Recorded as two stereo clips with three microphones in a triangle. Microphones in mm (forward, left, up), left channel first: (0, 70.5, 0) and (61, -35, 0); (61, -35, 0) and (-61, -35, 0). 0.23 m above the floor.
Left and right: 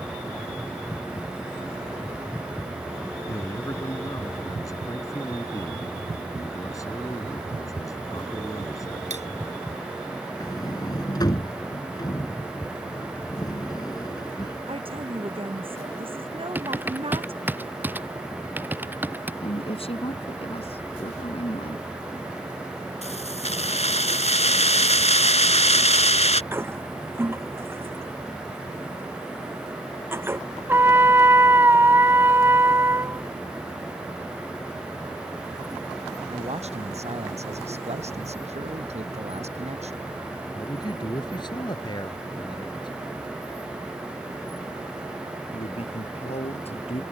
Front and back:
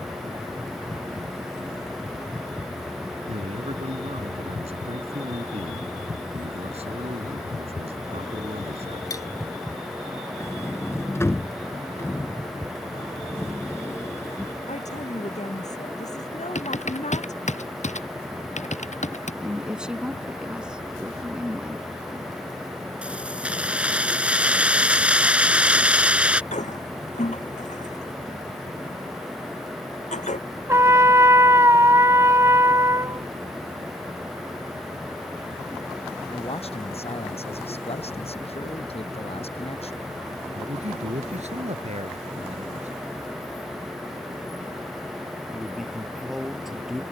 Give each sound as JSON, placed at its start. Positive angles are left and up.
{"t": 3.3, "sound": "a man speaking", "azimuth_deg": 180}
{"t": 9.1, "sound": "cutlery clinking", "azimuth_deg": -60}
{"t": 10.4, "sound": "a sliding door", "azimuth_deg": 65}
{"t": 14.7, "sound": "a woman speaking", "azimuth_deg": -20}
{"t": 16.6, "sound": "typing on a keyboard", "azimuth_deg": 15}
{"t": 19.4, "sound": "a woman speaking", "azimuth_deg": 100}
{"t": 23.0, "sound": "keys jangling", "azimuth_deg": 100}
{"t": 26.5, "sound": "a toilet flushing", "azimuth_deg": 10}
{"t": 30.7, "sound": "a trumpet", "azimuth_deg": -120}
{"t": 36.3, "sound": "a man speaking", "azimuth_deg": -35}
{"t": 40.5, "sound": "a man speaking", "azimuth_deg": 170}
{"t": 45.5, "sound": "a man speaking", "azimuth_deg": 90}